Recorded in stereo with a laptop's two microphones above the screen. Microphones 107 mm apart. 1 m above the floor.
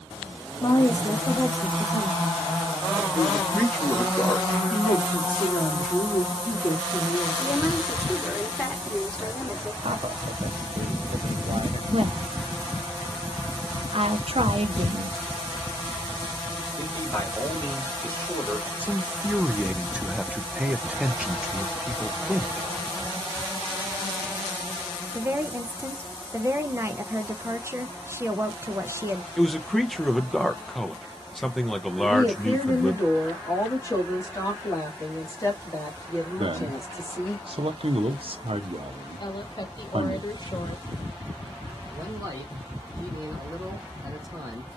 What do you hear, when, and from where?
0.6 s a woman speaking: 35° left (ahead or behind), 0.7 m; by 2.4 s 40° right (ahead or behind), 0.8 m
3.1 s a man speaking: 10° left (ahead or behind), 1.6 m
4.7 s a woman speaking: 15° left (ahead or behind), 2.5 m
7.4 s a woman speaking: 5° left (ahead or behind), 2.5 m
9.8 s a man speaking: 65° right (ahead or behind), 0.7 m
11.9 s a woman speaking: 65° right (ahead or behind), 0.7 m
16.8 s a man speaking: 25° left (ahead or behind), 2.5 m
18.8 s a man speaking: 15° right (ahead or behind), 0.5 m
25.1 s a woman speaking: 25° right (ahead or behind), 0.6 m
29.4 s a man speaking: 5° left (ahead or behind), 0.6 m
32.0 s a woman speaking: 30° left (ahead or behind), 2 m
36.4 s a man speaking: 60° right (ahead or behind), 0.6 m
39.2 s a woman speaking: 45° left (ahead or behind), 0.9 m
41.9 s a man speaking: 35° right (ahead or behind), 1.4 m